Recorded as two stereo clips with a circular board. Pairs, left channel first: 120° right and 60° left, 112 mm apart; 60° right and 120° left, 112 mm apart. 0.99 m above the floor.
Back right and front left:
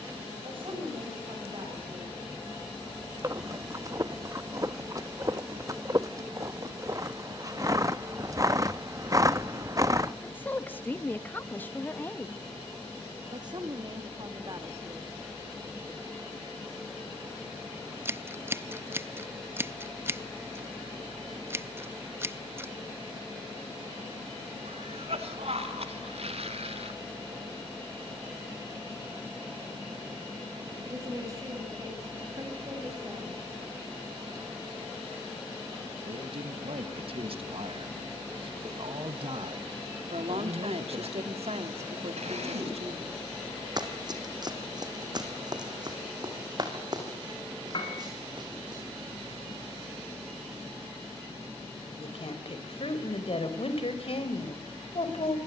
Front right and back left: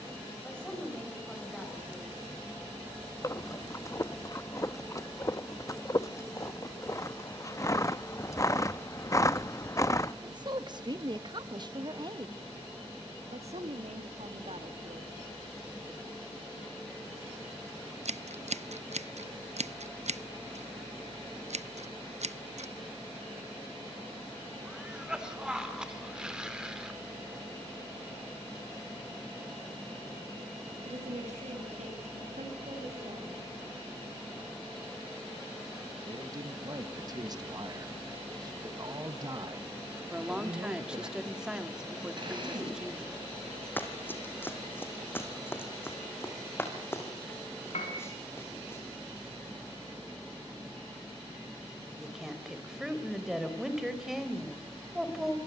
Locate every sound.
0.4 s a woman speaking: 20° left, 6.5 m
3.2 s breathing: straight ahead, 0.7 m
10.2 s a woman speaking: 165° left, 1.1 m
13.3 s a woman speaking: 105° left, 1.8 m
18.1 s scissors: 130° left, 0.6 m
24.6 s a cough: 35° left, 3.5 m
30.9 s a woman speaking: 120° left, 8 m
36.0 s a man speaking: 75° left, 1.5 m
40.1 s a woman speaking: 35° left, 2 m
42.2 s a drill: 75° left, 7 m
43.8 s running footsteps: 10° left, 2.5 m
47.7 s a piano: 75° right, 4.5 m
52.0 s a woman speaking: 155° right, 4 m